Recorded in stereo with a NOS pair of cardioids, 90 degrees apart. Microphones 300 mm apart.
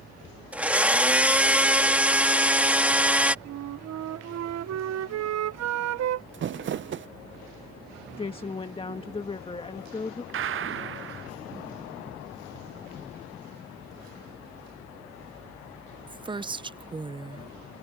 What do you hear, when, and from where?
0.5 s a blender: 5° right
3.5 s a flute: 60° right
6.3 s crumpling: 40° right
8.2 s a woman speaking: 20° left
10.3 s a gunshot: 45° right
16.1 s a woman speaking: 15° right